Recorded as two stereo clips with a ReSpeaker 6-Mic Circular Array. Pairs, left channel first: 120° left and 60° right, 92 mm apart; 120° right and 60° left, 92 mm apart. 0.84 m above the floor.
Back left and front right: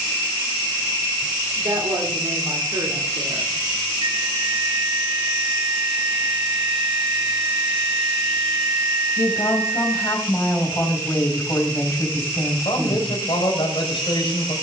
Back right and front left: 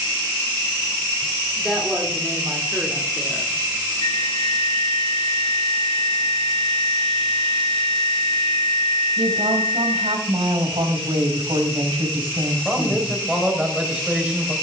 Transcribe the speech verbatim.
That was the name I heard up there. He had gone some half mile upon his way before he ventured to stand. From this it followed that legislation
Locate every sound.
1.6 s a woman speaking: 30° right, 2.5 m
4.0 s a flute: 85° right, 2.5 m
9.2 s a woman speaking: 60° left, 4 m
12.7 s a man speaking: 140° left, 4 m